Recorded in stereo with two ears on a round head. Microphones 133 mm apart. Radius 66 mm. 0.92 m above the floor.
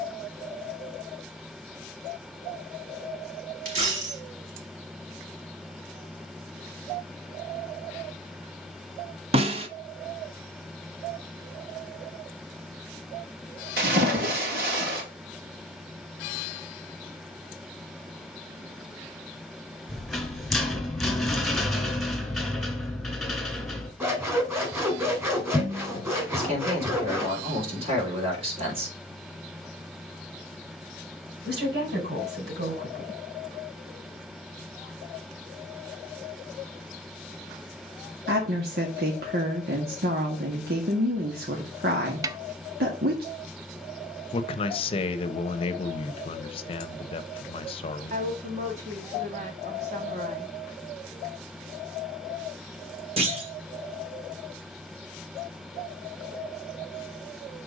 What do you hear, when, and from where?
3.6 s a dropped coin: 45° right (ahead or behind), 3 m
9.3 s a snare drum: 40° right (ahead or behind), 1.2 m
13.8 s a splash: 70° right (ahead or behind), 3 m
19.9 s a rattle: centre (ahead or behind), 1.8 m
24.0 s scissors: 15° right (ahead or behind), 3 m
26.3 s a man speaking: 40° right (ahead or behind), 4.5 m
31.4 s a woman speaking: 80° right, 4 m
38.3 s a woman speaking: 70° right (ahead or behind), 1.8 m
42.2 s a snare drum: 25° right (ahead or behind), 0.5 m
44.3 s a man speaking: 40° left (ahead or behind), 0.9 m
48.1 s a woman speaking: 50° right (ahead or behind), 3.5 m
53.2 s a clunk: 40° right (ahead or behind), 2 m